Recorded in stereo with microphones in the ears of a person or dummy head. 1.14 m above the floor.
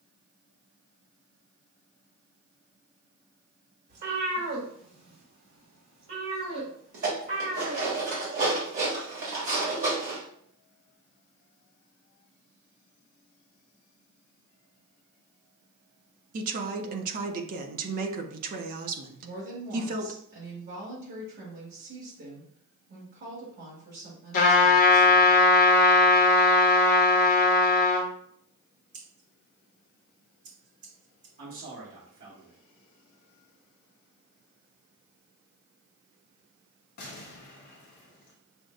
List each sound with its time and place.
3.9 s a cat meowing: 55° right (ahead or behind), 1.8 m; by 7.8 s 60° right (ahead or behind), 4.5 m
6.9 s dishes clattering: 45° right (ahead or behind), 1.5 m
16.3 s a woman speaking: 40° right (ahead or behind), 0.7 m
19.2 s a woman speaking: 55° right (ahead or behind), 1.8 m
24.3 s a trumpet: 45° left (ahead or behind), 0.9 m
28.9 s scissors: 35° right (ahead or behind), 1.0 m
31.4 s a man speaking: 70° right (ahead or behind), 1.9 m
37.0 s an explosion: 55° left (ahead or behind), 0.8 m